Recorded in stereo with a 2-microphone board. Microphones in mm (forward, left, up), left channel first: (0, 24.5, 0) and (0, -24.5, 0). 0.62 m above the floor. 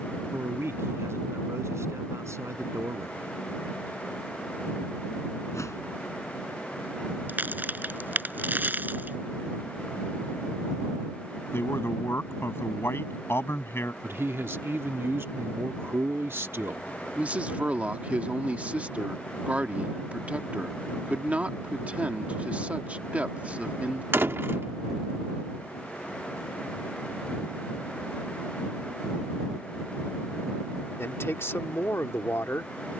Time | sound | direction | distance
0.3 | a man speaking | 55° right (ahead or behind) | ?
5.5 | a whoosh | 80° left | ?
7.3 | a crack | 35° right (ahead or behind) | ?
11.5 | a man speaking | 50° left (ahead or behind) | ?
14.0 | a man speaking | 55° right (ahead or behind) | ?
17.1 | a man speaking | 30° right (ahead or behind) | ?
24.1 | a door slam | 50° right (ahead or behind) | ?
31.0 | a man speaking | 55° left (ahead or behind) | ?